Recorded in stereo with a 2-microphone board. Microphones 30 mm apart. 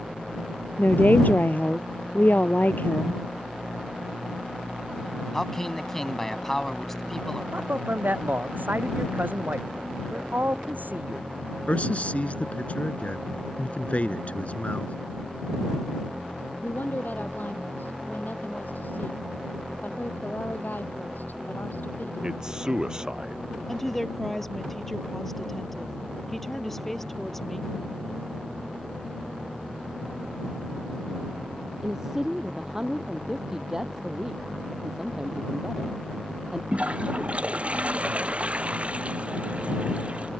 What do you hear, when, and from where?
0.8 s a woman speaking: 75° left (ahead or behind)
5.3 s a man speaking: 10° left (ahead or behind)
7.5 s a man speaking: 85° right
11.7 s a man speaking: 50° left (ahead or behind)
16.6 s a woman speaking: 80° left
22.2 s a man speaking: 25° right (ahead or behind)
23.7 s a woman speaking: 10° left (ahead or behind)
31.8 s a woman speaking: 20° right (ahead or behind)
36.7 s a toilet flushing: 45° right (ahead or behind)